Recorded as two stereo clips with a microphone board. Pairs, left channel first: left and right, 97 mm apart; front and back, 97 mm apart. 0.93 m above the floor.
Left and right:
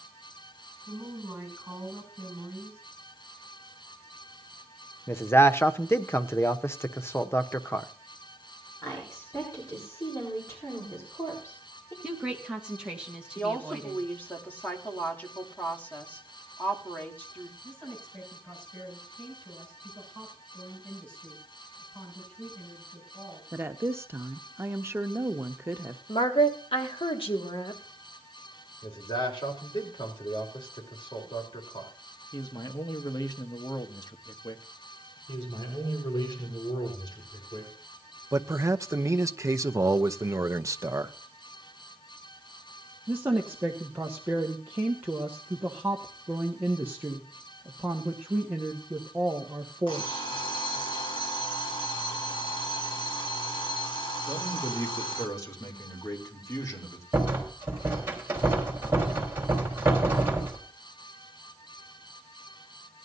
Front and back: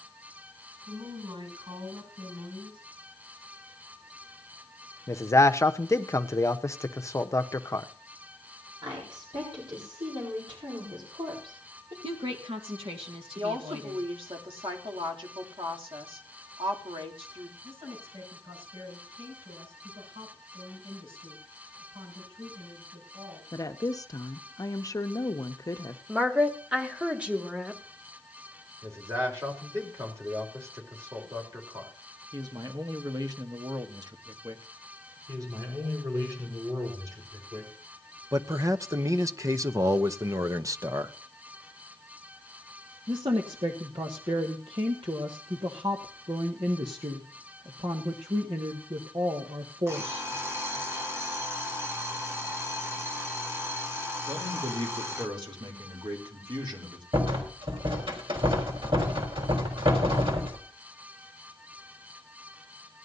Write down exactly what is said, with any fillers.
The moonlight called up memories. Missus Ash often did come to the office to consult Doctor Carr. I expected to see them return with his corpse. No great concentration is to be avoided. He also believes that the psychological process operates through... This unexpected prosperity came to us through the hop-growing industry, upon which we entered with all. But at this time, I am sure no one could have... Margaret, I heard you were up. Missus Ash often did come to the office to consult Doctor Carr. He is my only relation in the world, Mister Pickwick. He is my only relation in the world, Mister Pickwick. But perhaps the meanest case of all was the Northern Star. This unexpected prosperity came to us through the hop-growing industry, upon which we entered with all our force. One believed that Paris was making a great confusion of its...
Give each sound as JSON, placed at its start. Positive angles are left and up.
{"t": 0.9, "sound": "a woman speaking", "azimuth_deg": -155, "distance_m": 7.0}
{"t": 5.1, "sound": "a man speaking", "azimuth_deg": 40, "distance_m": 0.8}
{"t": 8.8, "sound": "a woman speaking", "azimuth_deg": 150, "distance_m": 4.0}
{"t": 12.0, "sound": "a woman speaking", "azimuth_deg": -170, "distance_m": 1.7}
{"t": 13.3, "sound": "a woman speaking", "azimuth_deg": 160, "distance_m": 2.5}
{"t": 17.6, "sound": "a woman speaking", "azimuth_deg": 170, "distance_m": 7.0}
{"t": 23.5, "sound": "a woman speaking", "azimuth_deg": -35, "distance_m": 0.9}
{"t": 26.1, "sound": "a woman speaking", "azimuth_deg": 100, "distance_m": 1.7}
{"t": 28.8, "sound": "a man speaking", "azimuth_deg": 120, "distance_m": 3.5}
{"t": 32.3, "sound": "a man speaking", "azimuth_deg": 130, "distance_m": 1.2}
{"t": 35.3, "sound": "a man speaking", "azimuth_deg": 130, "distance_m": 4.5}
{"t": 38.3, "sound": "a man speaking", "azimuth_deg": -135, "distance_m": 0.7}
{"t": 43.1, "sound": "a woman speaking", "azimuth_deg": -155, "distance_m": 1.2}
{"t": 49.9, "sound": "an alarm clock", "azimuth_deg": 120, "distance_m": 2.5}
{"t": 54.3, "sound": "a man speaking", "azimuth_deg": 145, "distance_m": 3.0}
{"t": 57.1, "sound": "a rattle", "azimuth_deg": -155, "distance_m": 3.5}